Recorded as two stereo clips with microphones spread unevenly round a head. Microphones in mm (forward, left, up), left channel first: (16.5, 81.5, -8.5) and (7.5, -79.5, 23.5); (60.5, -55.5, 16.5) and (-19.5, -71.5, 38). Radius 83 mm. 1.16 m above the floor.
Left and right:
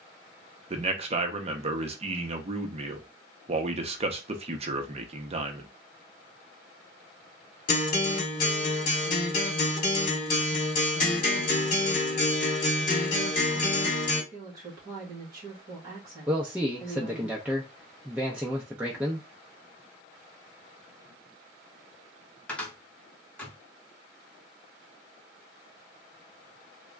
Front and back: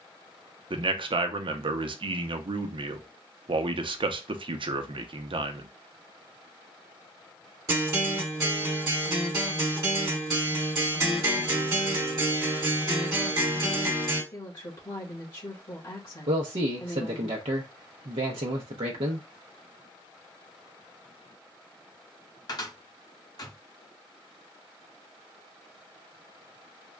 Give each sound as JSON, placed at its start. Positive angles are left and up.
{"t": 0.7, "sound": "a man speaking", "azimuth_deg": -150, "distance_m": 0.7}
{"t": 7.7, "sound": "a guitar", "azimuth_deg": 130, "distance_m": 1.3}
{"t": 14.3, "sound": "a woman speaking", "azimuth_deg": -25, "distance_m": 1.6}
{"t": 16.3, "sound": "a man speaking", "azimuth_deg": -175, "distance_m": 0.6}
{"t": 22.5, "sound": "a cupboard door", "azimuth_deg": 10, "distance_m": 1.2}